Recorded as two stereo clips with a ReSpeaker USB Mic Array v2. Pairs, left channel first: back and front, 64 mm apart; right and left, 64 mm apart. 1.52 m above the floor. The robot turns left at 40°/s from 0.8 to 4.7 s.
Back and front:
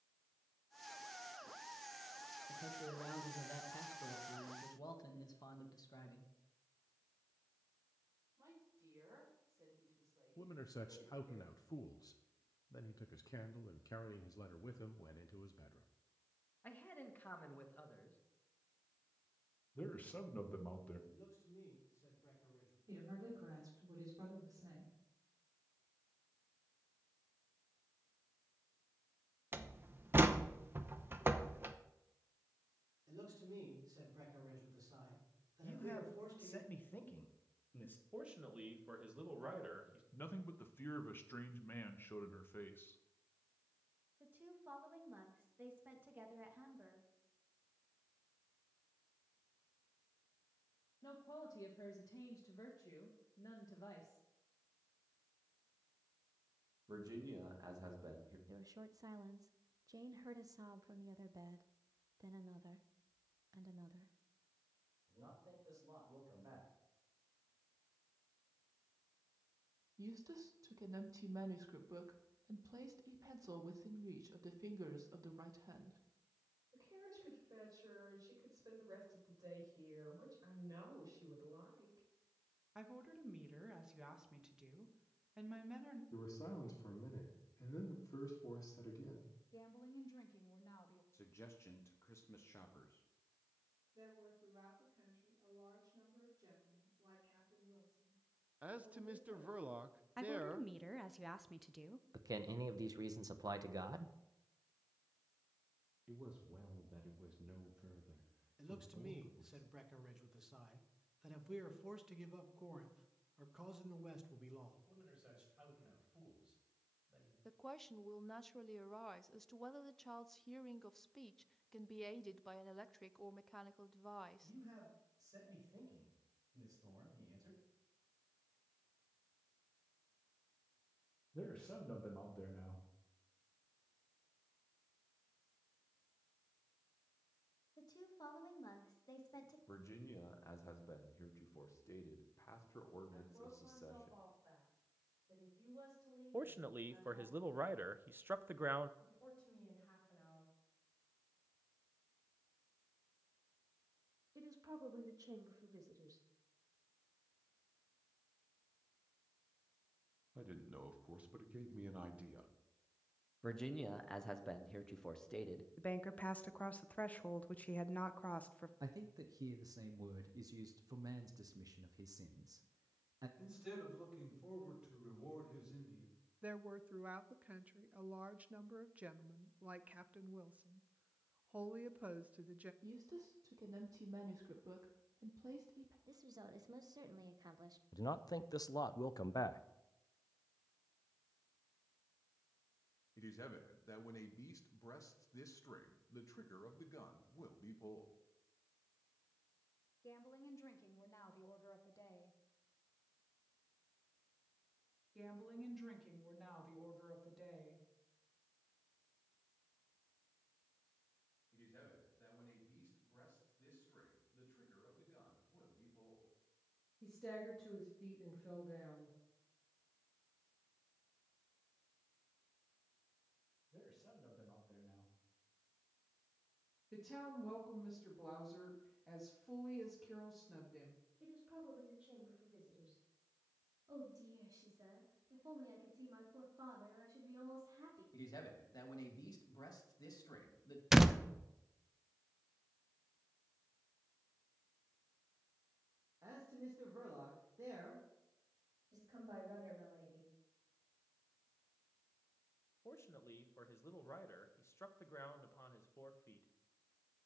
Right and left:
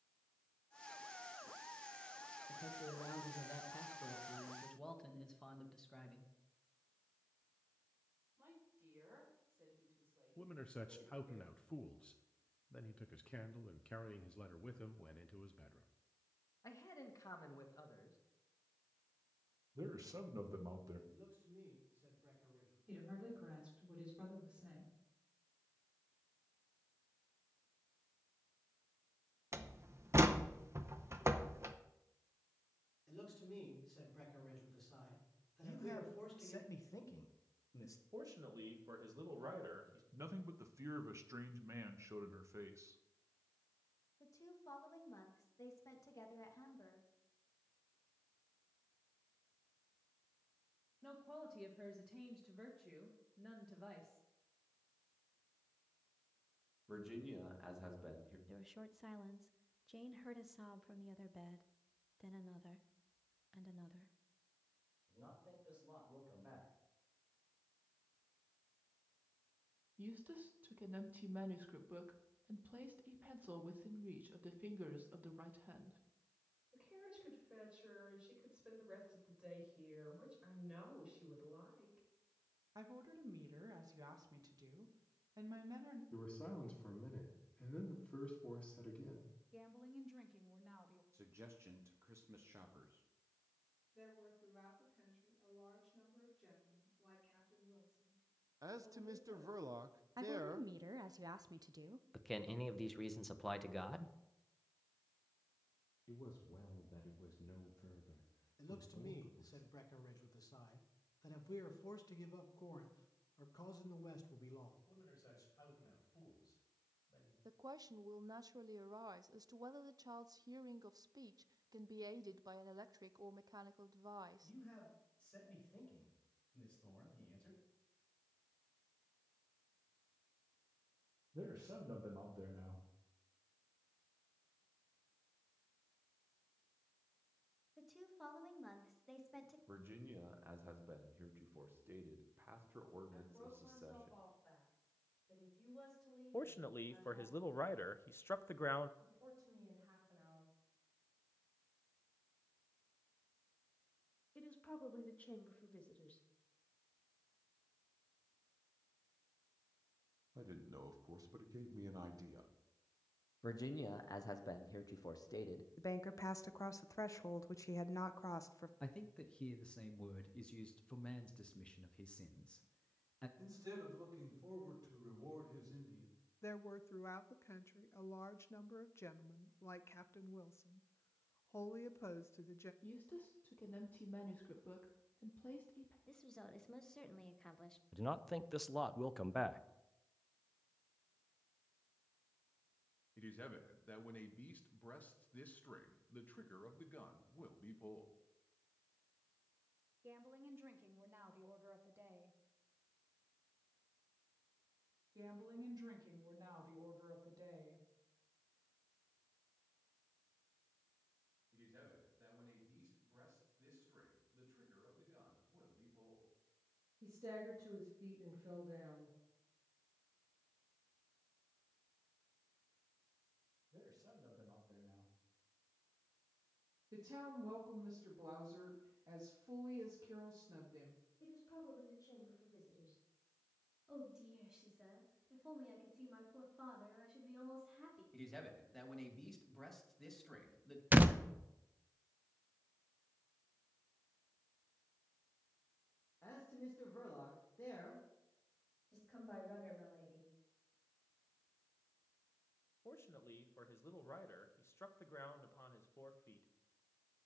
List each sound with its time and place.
2.5 s a man speaking: 85° right, 1.5 m; by 6.3 s 175° right, 1.5 m
8.4 s a woman speaking: 35° left, 5.5 m
10.4 s a man speaking: 165° right, 0.7 m
16.6 s a man speaking: 120° right, 1.7 m
19.8 s a man speaking: 115° left, 1.5 m
21.1 s a man speaking: 135° left, 5 m
22.9 s a woman speaking: 15° left, 4.5 m
29.5 s a door slam: 50° left, 0.8 m
33.1 s a man speaking: 10° right, 5.5 m
35.6 s a man speaking: 120° right, 1.4 m
38.1 s a man speaking: 70° left, 2.0 m
40.1 s a man speaking: 125° left, 1.1 m
44.2 s a woman speaking: 60° right, 2.0 m
51.0 s a woman speaking: 160° left, 1.8 m
56.9 s a man speaking: 5° left, 2 m
58.5 s a woman speaking: straight ahead, 0.7 m
65.1 s a man speaking: 15° left, 5.5 m
70.0 s a woman speaking: 25° left, 1.5 m
76.7 s a woman speaking: 15° left, 6 m
82.8 s a woman speaking: 80° left, 1.7 m
86.1 s a man speaking: 165° right, 1.8 m
89.5 s a woman speaking: 175° left, 1.8 m
91.1 s a man speaking: 130° left, 1.1 m
94.0 s a woman speaking: 5° right, 4 m
98.6 s a man speaking: 65° left, 0.7 m
100.2 s a woman speaking: 85° left, 0.6 m
102.1 s a man speaking: 5° right, 0.9 m
106.1 s a man speaking: 75° right, 1.4 m
108.6 s a man speaking: 85° right, 1.6 m
114.9 s a man speaking: 70° right, 6.5 m
117.5 s a woman speaking: 95° left, 0.5 m
124.4 s a man speaking: 20° right, 7 m
131.3 s a man speaking: 105° left, 1.8 m
137.8 s a woman speaking: 175° left, 1.9 m
139.7 s a man speaking: 140° left, 1.5 m
143.1 s a woman speaking: 10° right, 6 m
146.3 s a man speaking: 50° right, 0.5 m
149.0 s a woman speaking: 105° left, 6 m
154.3 s a woman speaking: 25° right, 1.7 m
160.3 s a man speaking: 65° left, 1.4 m
163.4 s a man speaking: 100° right, 1.1 m
165.8 s a woman speaking: 115° right, 0.8 m
168.8 s a man speaking: 20° right, 0.9 m
173.4 s a man speaking: 75° left, 8 m
176.4 s a woman speaking: 65° right, 0.6 m
182.8 s a woman speaking: 30° right, 1.0 m
186.1 s a woman speaking: 10° right, 1.1 m
187.9 s a man speaking: straight behind, 0.5 m
193.2 s a man speaking: 155° right, 1.2 m
200.0 s a woman speaking: 140° left, 1.5 m
205.2 s a woman speaking: 90° left, 3 m
211.5 s a man speaking: 115° left, 6 m
217.0 s a woman speaking: 95° left, 2.5 m
223.7 s a man speaking: 90° left, 6 m
226.9 s a woman speaking: 90° left, 2 m
231.2 s a woman speaking: 70° right, 4 m
233.9 s a woman speaking: 10° left, 3 m
238.1 s a man speaking: straight behind, 2.5 m
240.9 s a door slam: 80° left, 0.6 m
246.2 s a man speaking: 40° right, 2.5 m
248.9 s a woman speaking: 10° right, 7 m
252.8 s a man speaking: 140° right, 1.2 m